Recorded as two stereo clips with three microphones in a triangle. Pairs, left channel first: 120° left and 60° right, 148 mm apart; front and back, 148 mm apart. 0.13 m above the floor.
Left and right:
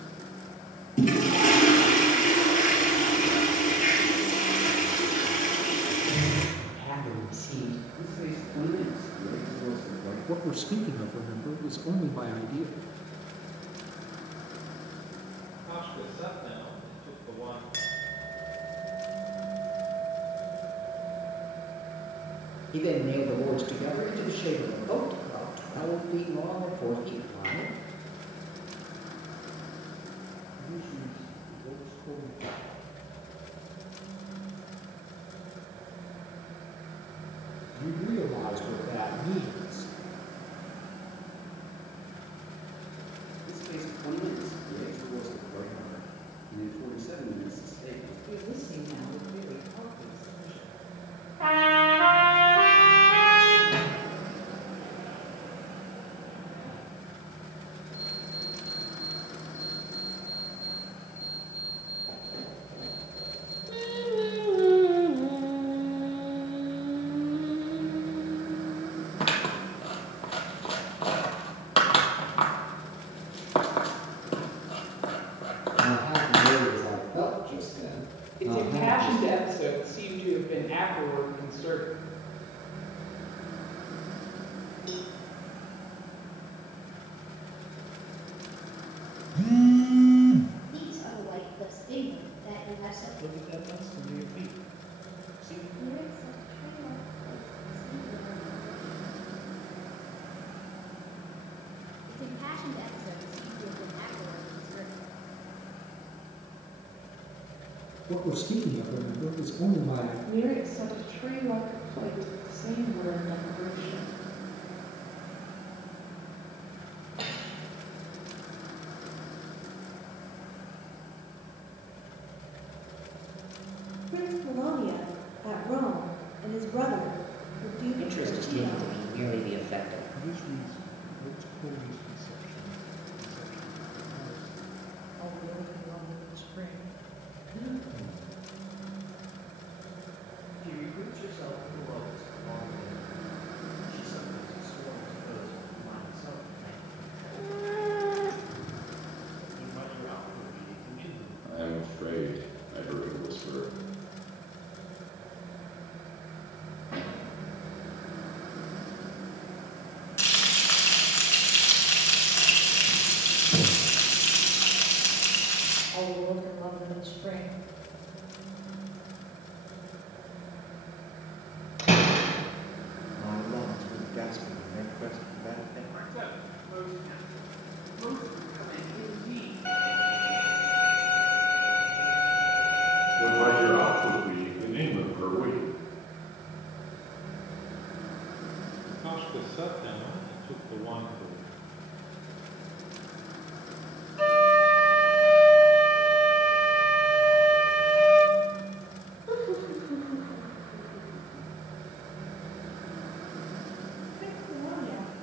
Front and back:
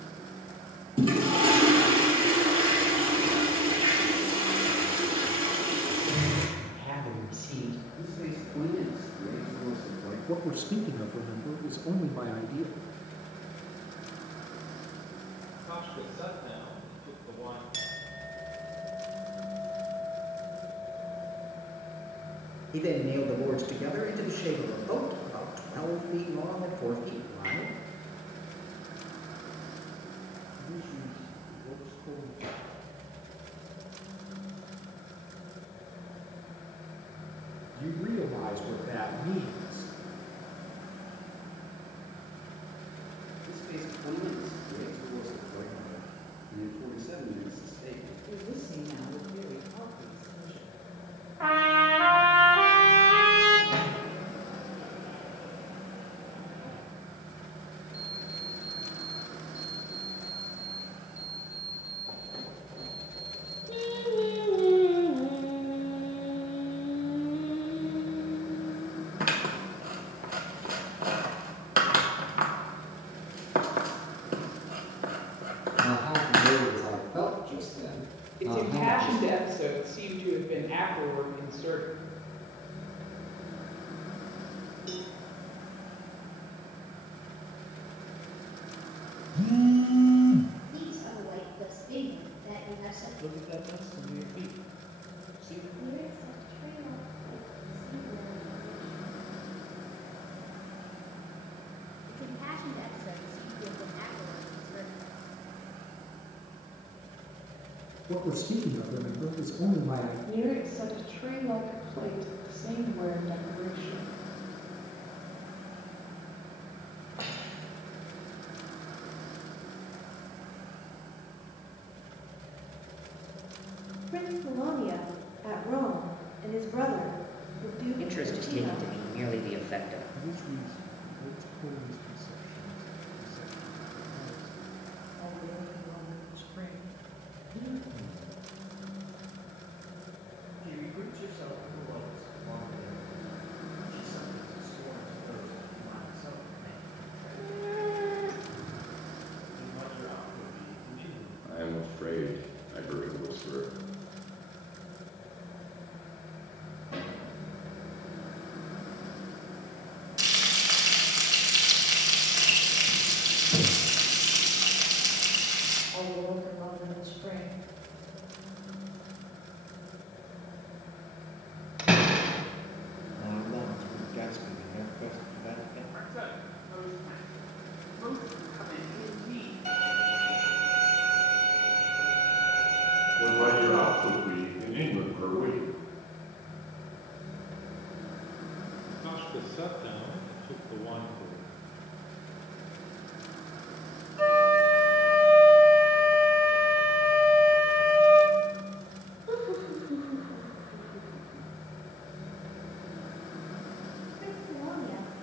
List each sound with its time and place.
1.0 s a toilet flushing: 130° left, 1.6 m
6.6 s a woman speaking: 160° left, 3.5 m
8.0 s a man speaking: 95° right, 2 m
10.3 s a man speaking: 125° right, 1.1 m
15.5 s a man speaking: 115° right, 3.5 m
17.7 s a clink: 170° right, 1.0 m
22.7 s a man speaking: 125° left, 1.8 m
27.4 s tapping: 105° right, 4.5 m
30.6 s a man speaking: 140° right, 2.5 m
32.4 s a gunshot: 150° left, 3.5 m
37.8 s a man speaking: 110° left, 2 m
43.5 s a man speaking: 165° left, 3.5 m
48.3 s a woman speaking: 80° right, 2 m
51.4 s a trumpet: 110° right, 2 m
53.7 s a microwave: 115° right, 3.5 m
57.9 s an alarm clock: 100° right, 3.5 m
63.7 s singing: 10° right, 1.0 m
69.2 s scissors: 170° left, 1.0 m
75.8 s a man speaking: 95° right, 4.5 m
78.4 s a woman speaking: 155° left, 3 m
84.9 s a cowbell: 165° left, 1.6 m
89.3 s a phone buzzing: 150° right, 1.2 m
90.7 s a woman speaking: 175° left, 4.5 m
93.2 s a man speaking: 150° right, 3 m
95.8 s a woman speaking: 120° right, 3 m
102.1 s a woman speaking: 115° right, 1.4 m
108.1 s a man speaking: 120° left, 2 m
110.3 s a woman speaking: 125° right, 4 m
117.2 s cutlery clinking: 110° right, 2 m
124.1 s a woman speaking: 100° right, 2.5 m
128.0 s a man speaking: 80° right, 1.8 m
130.1 s a man speaking: 120° left, 2.0 m
135.2 s a woman speaking: 115° right, 1.5 m
137.5 s breathing: 170° right, 2.5 m
140.6 s a man speaking: 160° right, 4.5 m
147.2 s a cat meowing: 155° right, 1.2 m
149.6 s a man speaking: 140° left, 3 m
151.4 s a man speaking: 70° right, 1.5 m
156.9 s a cupboard door: 135° right, 4.5 m
160.2 s frying: 165° left, 1.6 m
165.9 s a woman speaking: 115° right, 4 m
171.8 s a door slam: 100° left, 1.5 m
173.2 s a man speaking: 10° left, 1.5 m
175.9 s a woman speaking: 115° right, 5.5 m
179.7 s a violin: 170° right, 2.5 m
183.2 s a man speaking: 140° right, 4.5 m
188.9 s a man speaking: 35° right, 1.5 m
194.2 s a flute: 135° right, 0.8 m
199.3 s laughter: 135° right, 4.5 m
204.2 s a woman speaking: 80° right, 2.5 m